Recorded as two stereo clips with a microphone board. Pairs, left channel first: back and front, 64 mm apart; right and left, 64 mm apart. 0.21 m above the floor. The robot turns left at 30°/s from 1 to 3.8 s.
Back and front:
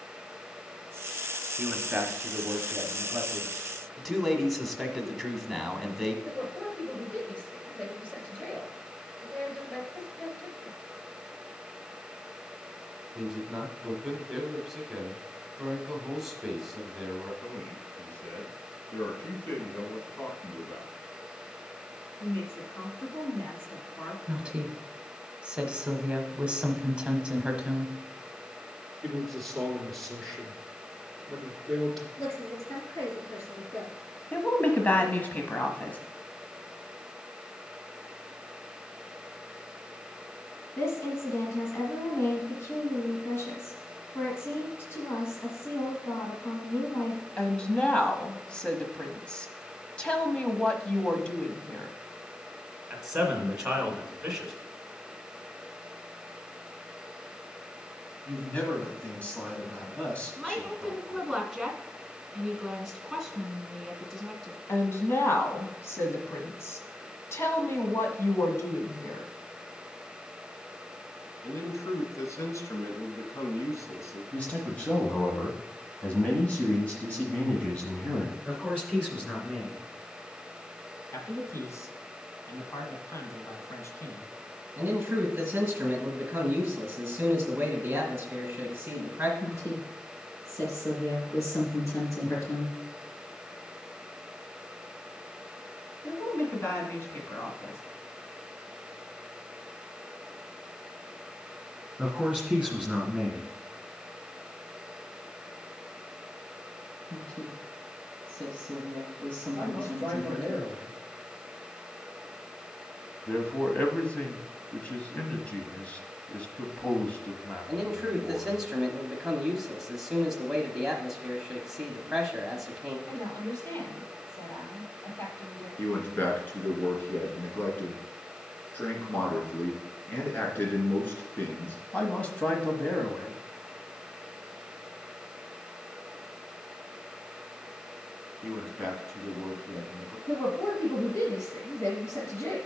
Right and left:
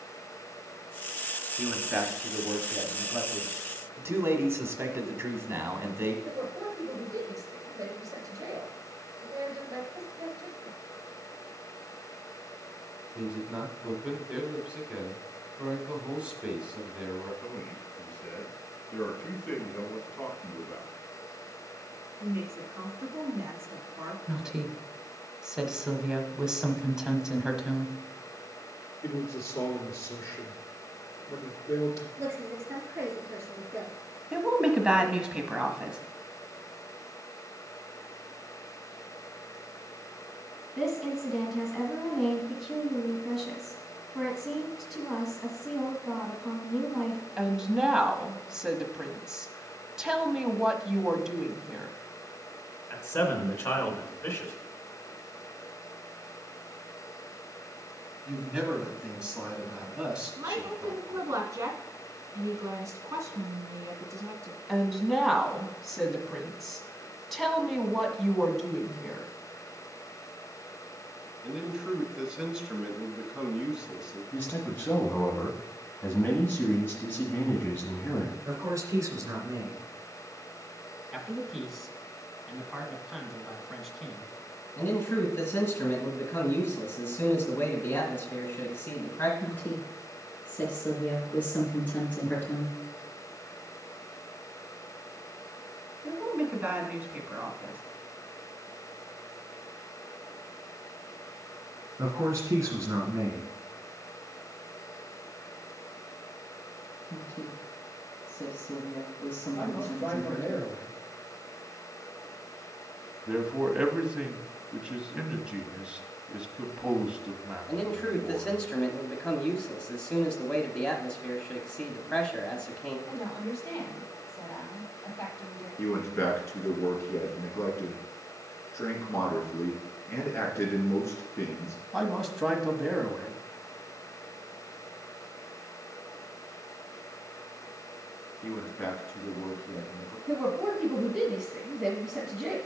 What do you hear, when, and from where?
1.6 s a man speaking: 25° left, 1.0 m; by 3.5 s 35° right, 1.0 m
4.0 s a man speaking: 95° left, 1.3 m
6.2 s a woman speaking: 110° left, 3.5 m
13.2 s a man speaking: 75° left, 1.3 m
17.4 s a man speaking: 135° right, 1.7 m
22.2 s a woman speaking: 130° left, 2 m
24.3 s a woman speaking: 30° left, 1.1 m
29.0 s a man speaking: 90° right, 2.5 m
32.2 s a woman speaking: 145° left, 4 m
34.3 s a woman speaking: 150° left, 1.1 m
40.8 s a woman speaking: straight behind, 1.5 m
47.4 s a woman speaking: 160° left, 1.0 m
52.9 s a man speaking: 80° right, 2.5 m
58.3 s a man speaking: 155° left, 1.7 m
60.4 s a woman speaking: 95° left, 2.5 m
64.7 s a woman speaking: 175° right, 1.7 m
71.4 s a man speaking: 170° left, 1.9 m
74.3 s a man speaking: 125° right, 1.6 m
78.5 s a man speaking: 105° left, 2.5 m
81.1 s a man speaking: straight behind, 1.8 m
84.8 s a man speaking: 65° right, 2.5 m
89.4 s a woman speaking: 150° right, 3.5 m
96.0 s a woman speaking: 145° left, 2.5 m
102.0 s a man speaking: 85° left, 2 m
107.1 s a woman speaking: 120° right, 1.4 m
109.5 s a man speaking: 140° right, 4 m
113.3 s a man speaking: 150° left, 1.1 m
117.7 s a man speaking: 70° right, 1.0 m
123.1 s a woman speaking: 135° right, 4 m
125.8 s a man speaking: 125° right, 2 m
131.9 s a man speaking: straight behind, 1.3 m
138.4 s a man speaking: 100° right, 1.3 m
140.3 s a woman speaking: 170° left, 1.7 m